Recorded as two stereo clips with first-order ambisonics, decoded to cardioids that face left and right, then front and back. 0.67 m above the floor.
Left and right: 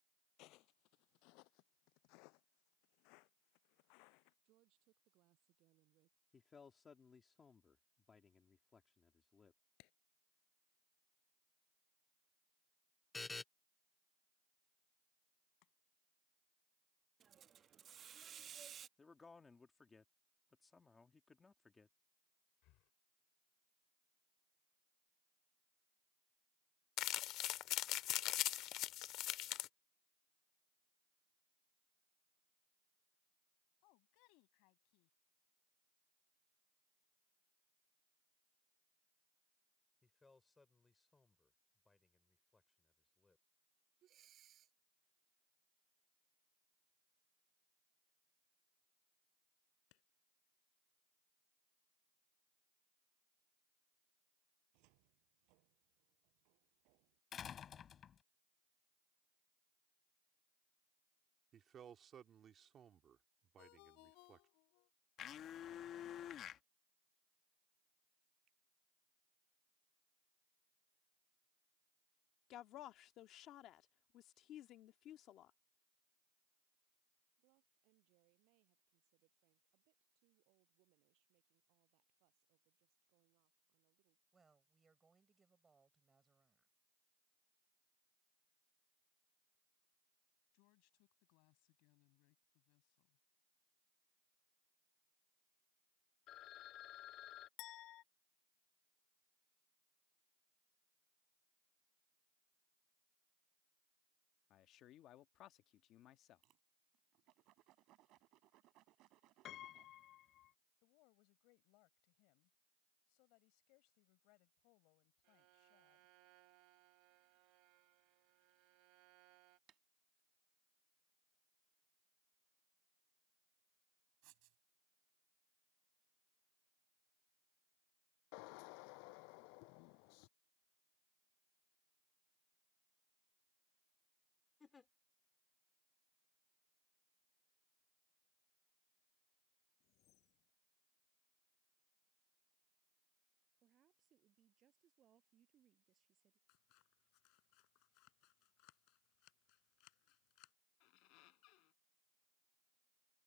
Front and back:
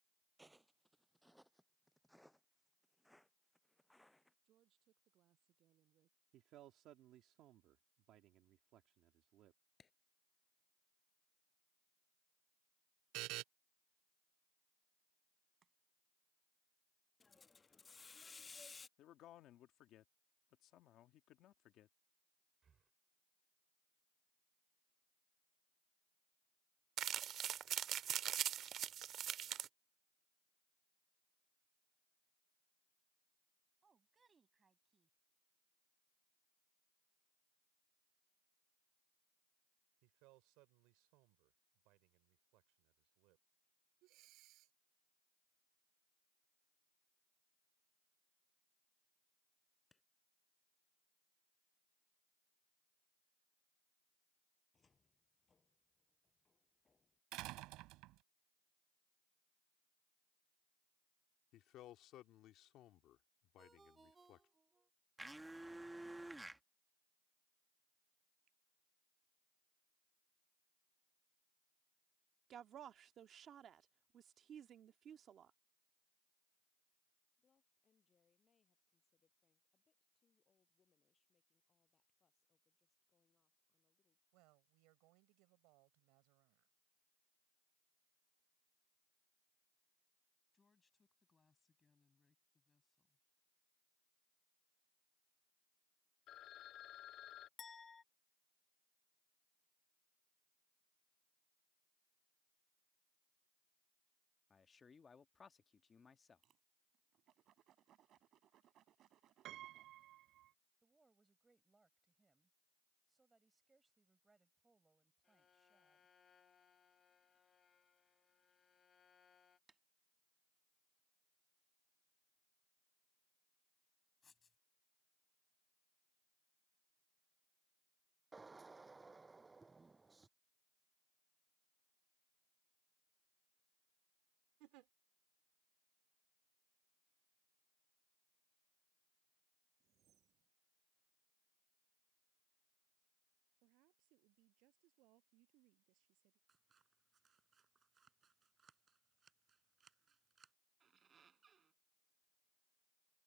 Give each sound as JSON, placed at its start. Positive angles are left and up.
{"t": 0.4, "sound": "footsteps", "azimuth_deg": 100}
{"t": 4.5, "sound": "a woman speaking", "azimuth_deg": -130}
{"t": 6.3, "sound": "a man speaking", "azimuth_deg": 155}
{"t": 9.8, "sound": "a clap", "azimuth_deg": 70}
{"t": 13.1, "sound": "a buzzer", "azimuth_deg": 170}
{"t": 15.6, "sound": "chopping", "azimuth_deg": 120}
{"t": 17.2, "sound": "a hiss", "azimuth_deg": -60}
{"t": 19.0, "sound": "a man speaking", "azimuth_deg": 20}
{"t": 22.6, "sound": "breathing", "azimuth_deg": 115}
{"t": 27.0, "sound": "crumpling", "azimuth_deg": 125}
{"t": 33.8, "sound": "a woman speaking", "azimuth_deg": 105}
{"t": 40.0, "sound": "a man speaking", "azimuth_deg": 165}
{"t": 44.0, "sound": "breathing", "azimuth_deg": -145}
{"t": 49.9, "sound": "a clap", "azimuth_deg": 80}
{"t": 54.7, "sound": "a cupboard door", "azimuth_deg": -75}
{"t": 57.3, "sound": "a door slam", "azimuth_deg": 150}
{"t": 61.5, "sound": "a man speaking", "azimuth_deg": -35}
{"t": 63.6, "sound": "a ringtone", "azimuth_deg": 100}
{"t": 65.2, "sound": "a blender", "azimuth_deg": 100}
{"t": 68.5, "sound": "a finger snap", "azimuth_deg": -140}
{"t": 72.5, "sound": "a woman speaking", "azimuth_deg": 125}
{"t": 77.4, "sound": "a woman speaking", "azimuth_deg": -70}
{"t": 84.3, "sound": "a woman speaking", "azimuth_deg": -165}
{"t": 90.5, "sound": "a woman speaking", "azimuth_deg": 75}
{"t": 96.3, "sound": "a phone ringing", "azimuth_deg": 50}
{"t": 97.6, "sound": "a clink", "azimuth_deg": 70}
{"t": 104.5, "sound": "a man speaking", "azimuth_deg": 65}
{"t": 106.4, "sound": "a whoosh", "azimuth_deg": -130}
{"t": 109.5, "sound": "a piano", "azimuth_deg": 135}
{"t": 110.8, "sound": "a woman speaking", "azimuth_deg": 100}
{"t": 115.2, "sound": "a violin", "azimuth_deg": -70}
{"t": 119.7, "sound": "tapping", "azimuth_deg": -115}
{"t": 124.2, "sound": "writing", "azimuth_deg": -75}
{"t": 128.3, "sound": "a drill", "azimuth_deg": 100}
{"t": 134.6, "sound": "a giggle", "azimuth_deg": 160}
{"t": 139.8, "sound": "a whoosh", "azimuth_deg": 125}
{"t": 143.6, "sound": "a woman speaking", "azimuth_deg": -150}
{"t": 146.5, "sound": "scissors", "azimuth_deg": 115}
{"t": 150.8, "sound": "a squeak", "azimuth_deg": 115}